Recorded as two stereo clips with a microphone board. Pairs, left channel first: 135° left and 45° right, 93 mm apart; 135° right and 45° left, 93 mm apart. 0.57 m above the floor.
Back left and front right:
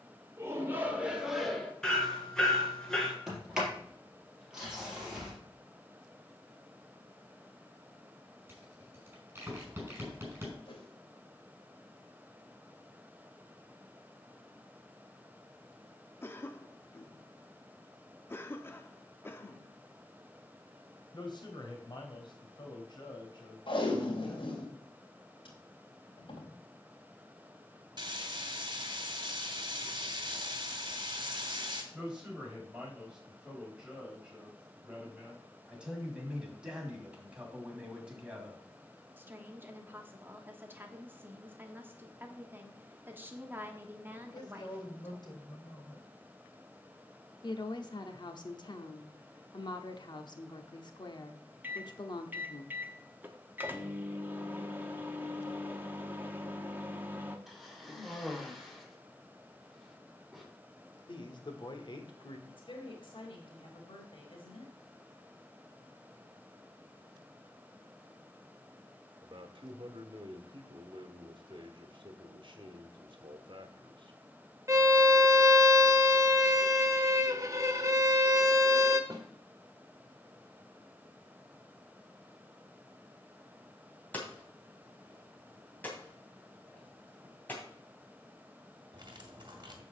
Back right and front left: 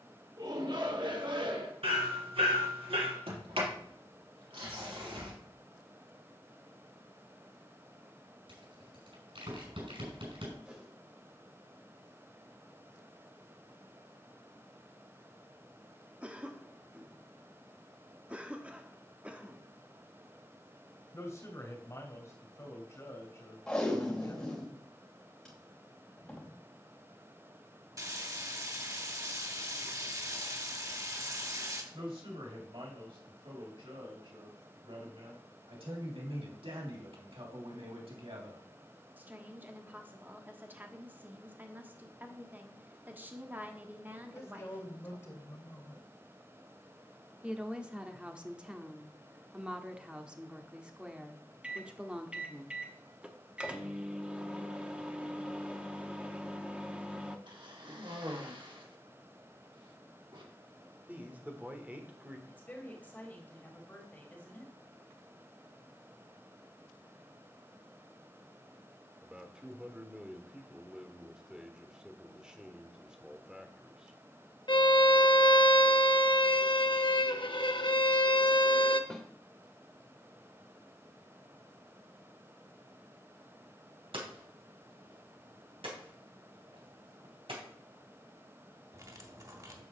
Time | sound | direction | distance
0.4 | a shout | 10° left | 1.8 m
1.8 | hammering | 50° left | 2.5 m
3.3 | a sliding door | 40° left | 4.5 m
8.5 | a rattle | 25° left | 5 m
10.7 | a whoosh | 125° left | 2.5 m
16.2 | a cough | 105° left | 0.8 m
21.1 | a man speaking | 170° left | 2.5 m
23.7 | tape being pulled | 140° left | 3 m
28.0 | frying | 5° right | 1.5 m
31.9 | a man speaking | 35° left | 3.5 m
35.7 | a man speaking | 35° left | 3 m
39.2 | a woman speaking | 5° right | 1.2 m
44.3 | a woman speaking | 165° left | 2.5 m
47.4 | a woman speaking | 120° left | 1.0 m
51.6 | a microwave | 15° right | 0.9 m
57.5 | a cough | 45° left | 2.5 m
61.1 | a man speaking | 115° left | 1.4 m
62.5 | a woman speaking | 150° left | 2.5 m
69.2 | a man speaking | 35° right | 1.3 m
74.7 | a violin | 100° right | 0.7 m
79.1 | a snare drum | 50° right | 1.6 m
84.1 | hammering | 65° left | 2.5 m
88.9 | cutlery clinking | 5° right | 1.7 m